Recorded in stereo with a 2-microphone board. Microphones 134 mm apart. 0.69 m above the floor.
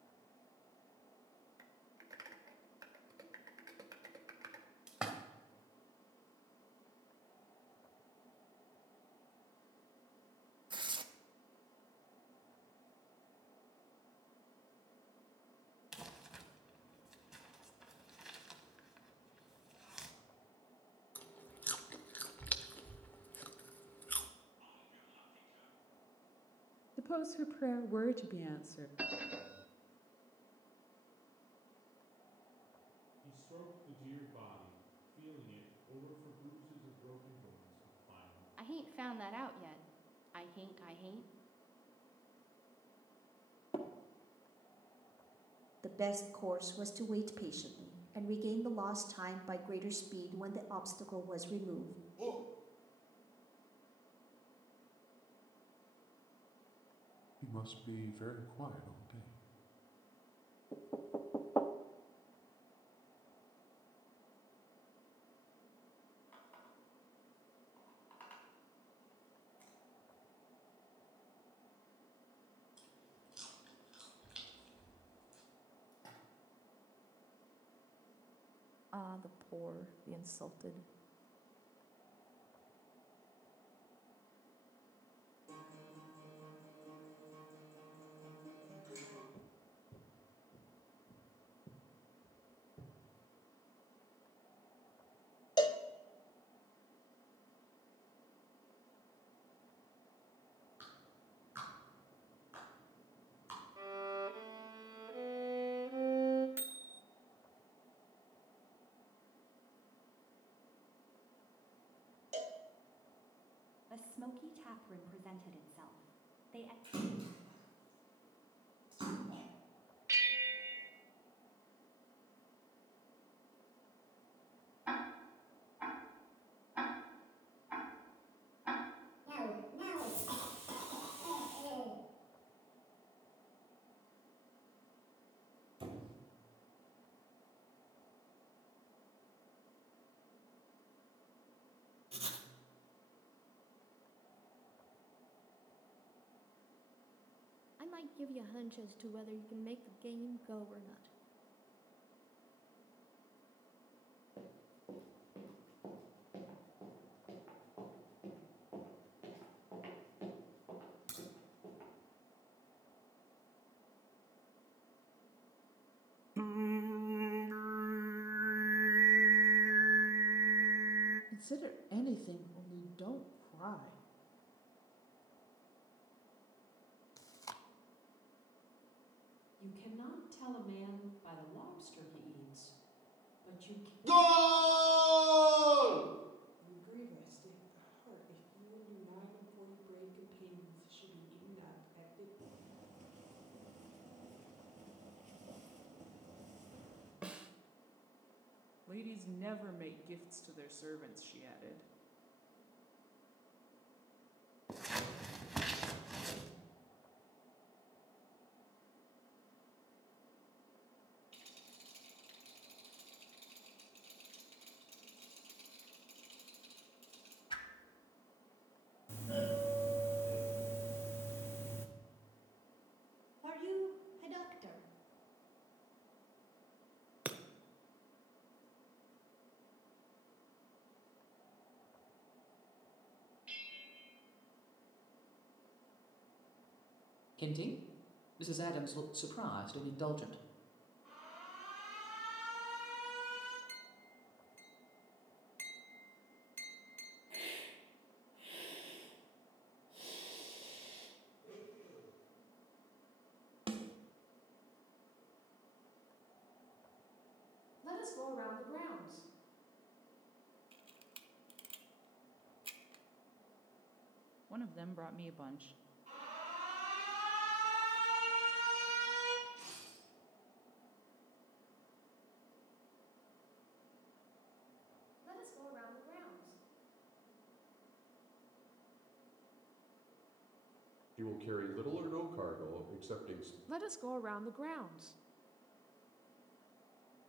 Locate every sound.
1.6 s typing on a keyboard: 30° right (ahead or behind), 1.2 m
4.9 s a splash: 5° right (ahead or behind), 1.8 m
10.7 s tearing paper: 40° right (ahead or behind), 0.6 m
15.9 s crumpling: 5° right (ahead or behind), 1.3 m
21.1 s chewing: 15° left (ahead or behind), 0.8 m
24.6 s whispering: 65° right (ahead or behind), 4 m
27.0 s a woman speaking: 20° left (ahead or behind), 0.8 m
29.0 s a bell: 10° right (ahead or behind), 0.6 m
33.2 s a man speaking: 75° right (ahead or behind), 2.5 m
38.6 s a woman speaking: 10° right (ahead or behind), 1.0 m
43.7 s tapping: 45° left (ahead or behind), 1.4 m
45.8 s a woman speaking: 25° right (ahead or behind), 1.2 m
52.2 s a shout: 10° right (ahead or behind), 3 m
57.4 s a man speaking: 40° left (ahead or behind), 1.2 m
60.7 s knocking: 15° left (ahead or behind), 0.7 m
66.3 s a running tap: 15° left (ahead or behind), 3.5 m
72.8 s chewing: 5° right (ahead or behind), 3 m
75.9 s a splash: 30° left (ahead or behind), 4 m
78.9 s a woman speaking: 15° right (ahead or behind), 0.6 m
85.5 s a guitar: 25° right (ahead or behind), 4 m
89.3 s footsteps: 40° left (ahead or behind), 1.1 m; by 92.9 s 35° left (ahead or behind), 3.5 m
95.6 s a cowbell: 35° left (ahead or behind), 0.9 m
100.8 s a clap: 20° right (ahead or behind), 6.5 m
103.8 s a violin: 30° right (ahead or behind), 0.9 m
106.6 s a microwave: 20° right (ahead or behind), 0.6 m
112.3 s a cowbell: 70° right (ahead or behind), 1.3 m
113.9 s a woman speaking: 10° right (ahead or behind), 1.3 m
116.8 s a splash: 45° right (ahead or behind), 5.5 m
120.1 s a bell: 25° right (ahead or behind), 0.6 m
124.9 s ticking: 10° right (ahead or behind), 4 m
129.3 s a cough: 20° right (ahead or behind), 4.5 m
135.8 s a squeak: 45° right (ahead or behind), 1.9 m
142.1 s writing: 55° right (ahead or behind), 1.4 m
147.8 s a woman speaking: 15° right (ahead or behind), 0.7 m
154.4 s running footsteps: 35° right (ahead or behind), 3 m; by 161.9 s 20° right (ahead or behind), 8.5 m
161.1 s a crack: 75° right (ahead or behind), 4 m
166.4 s singing: 25° right (ahead or behind), 0.6 m
171.3 s a woman speaking: 35° left (ahead or behind), 0.9 m
177.2 s chewing: 25° left (ahead or behind), 0.6 m
179.6 s a woman speaking: 55° left (ahead or behind), 3 m
184.0 s a shout: 70° right (ahead or behind), 2.5 m
186.6 s a woman speaking: 50° right (ahead or behind), 2.5 m
192.4 s boiling: 85° right, 4 m
197.2 s a snare drum: 10° right (ahead or behind), 1.1 m
198.9 s a woman speaking: 20° right (ahead or behind), 0.9 m
204.7 s scissors: centre (ahead or behind), 1.4 m
211.3 s a rattle: 55° right (ahead or behind), 2.5 m
217.5 s a whoosh: 45° left (ahead or behind), 1.4 m
219.1 s a doorbell: 20° left (ahead or behind), 1.2 m
223.4 s a woman speaking: 65° right (ahead or behind), 2.5 m
227.2 s breaking glass: 10° right (ahead or behind), 0.8 m
233.5 s a bell: 10° right (ahead or behind), 1.3 m
237.4 s a woman speaking: 40° left (ahead or behind), 1.4 m
241.1 s an alarm: centre (ahead or behind), 6 m
243.7 s a clink: 15° left (ahead or behind), 1.9 m
247.3 s a hiss: 50° right (ahead or behind), 5 m
251.4 s a blender: 15° left (ahead or behind), 3.5 m
253.7 s a snare drum: 45° right (ahead or behind), 0.9 m
257.8 s a woman speaking: 30° left (ahead or behind), 5.5 m
260.7 s a camera shutter: 45° right (ahead or behind), 0.7 m
264.5 s a woman speaking: 10° right (ahead or behind), 0.6 m
266.1 s an alarm: 70° right (ahead or behind), 6 m
269.4 s a dropped coin: 80° right, 4 m
275.2 s a woman speaking: 15° right (ahead or behind), 4 m
281.2 s a man speaking: 70° right (ahead or behind), 2 m
283.7 s a woman speaking: 5° right (ahead or behind), 0.5 m